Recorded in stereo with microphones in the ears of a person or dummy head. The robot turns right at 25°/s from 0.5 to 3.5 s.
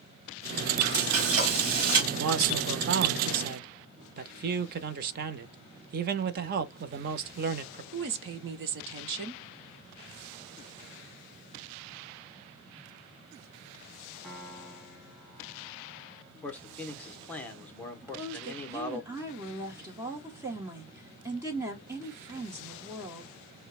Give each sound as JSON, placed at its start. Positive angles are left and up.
{"t": 0.8, "sound": "frying", "azimuth_deg": -85, "distance_m": 3.5}
{"t": 2.1, "sound": "a man speaking", "azimuth_deg": -85, "distance_m": 0.7}
{"t": 7.9, "sound": "a woman speaking", "side_deg": -60, "distance_m": 0.9}
{"t": 14.2, "sound": "a piano", "side_deg": -15, "distance_m": 4.0}
{"t": 16.4, "sound": "a man speaking", "side_deg": 10, "distance_m": 1.0}
{"t": 18.0, "sound": "a woman speaking", "side_deg": -15, "distance_m": 1.3}